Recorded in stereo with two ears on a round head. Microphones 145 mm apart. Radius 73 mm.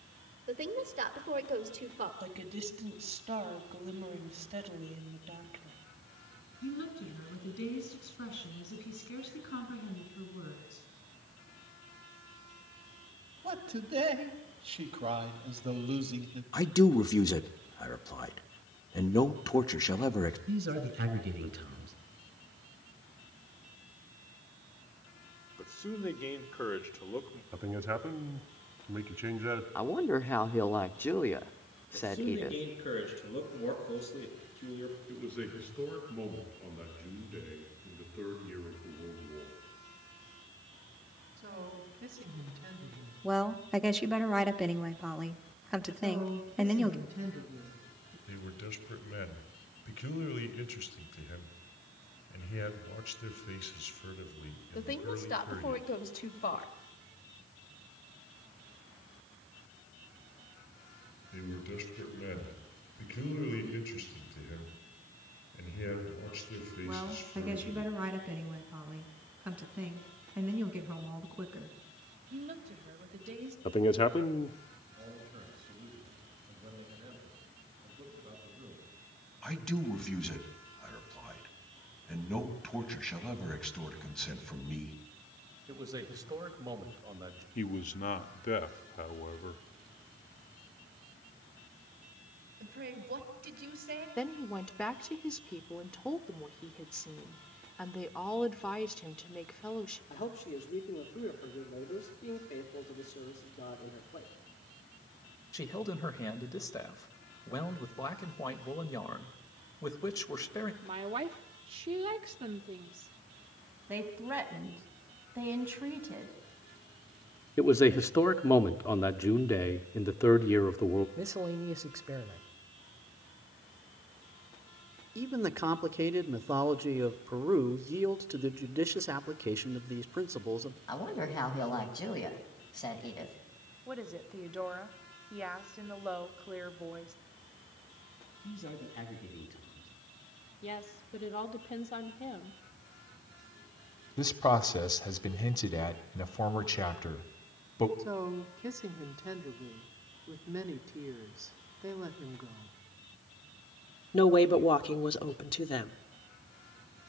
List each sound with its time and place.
0.5 s a woman speaking: 50° right (ahead or behind), 1.7 m
2.2 s a woman speaking: 40° right (ahead or behind), 3 m
6.6 s a woman speaking: 80° left, 6 m
13.4 s a man speaking: 35° right (ahead or behind), 2.5 m
16.5 s a man speaking: 25° left (ahead or behind), 0.8 m
20.5 s a man speaking: 70° right (ahead or behind), 3 m
25.6 s a man speaking: 15° left (ahead or behind), 1.3 m
27.5 s a man speaking: 15° right (ahead or behind), 1.2 m
29.8 s a woman speaking: 10° left (ahead or behind), 0.7 m
31.9 s a man speaking: 40° left (ahead or behind), 6 m
35.1 s a man speaking: 10° left (ahead or behind), 7 m
41.4 s a woman speaking: 50° right (ahead or behind), 4 m
43.2 s a woman speaking: centre (ahead or behind), 1.3 m
46.0 s a woman speaking: 10° right (ahead or behind), 5 m
48.3 s a man speaking: 75° left (ahead or behind), 2.5 m
54.8 s a woman speaking: 60° left (ahead or behind), 1.9 m
61.3 s a man speaking: 80° left, 8 m
66.8 s a woman speaking: 10° right (ahead or behind), 4.5 m
72.3 s a woman speaking: 45° right (ahead or behind), 2.5 m
73.7 s a man speaking: 30° left (ahead or behind), 0.8 m
75.0 s a man speaking: 30° right (ahead or behind), 7 m
79.4 s a man speaking: 5° left (ahead or behind), 3.5 m
85.7 s a man speaking: 20° right (ahead or behind), 3 m
87.5 s a man speaking: 50° left (ahead or behind), 1.1 m
92.6 s a woman speaking: 65° right (ahead or behind), 3 m
94.2 s a woman speaking: 5° left (ahead or behind), 0.7 m
100.1 s a man speaking: 45° left (ahead or behind), 1.6 m
105.5 s a man speaking: 20° left (ahead or behind), 1.8 m
110.8 s a woman speaking: 35° right (ahead or behind), 0.8 m
113.9 s a woman speaking: 10° right (ahead or behind), 3.5 m
117.6 s a man speaking: 15° left (ahead or behind), 0.7 m
121.2 s a man speaking: 20° right (ahead or behind), 0.9 m
125.2 s a man speaking: 15° right (ahead or behind), 0.8 m
130.9 s a woman speaking: 25° left (ahead or behind), 3.5 m
133.9 s a woman speaking: 5° right (ahead or behind), 1.0 m
138.4 s a man speaking: 50° left (ahead or behind), 4 m
140.6 s a woman speaking: 40° left (ahead or behind), 1.1 m
144.2 s a man speaking: 25° left (ahead or behind), 1.1 m
148.0 s a woman speaking: 20° right (ahead or behind), 1.1 m
154.1 s a woman speaking: 30° left (ahead or behind), 0.8 m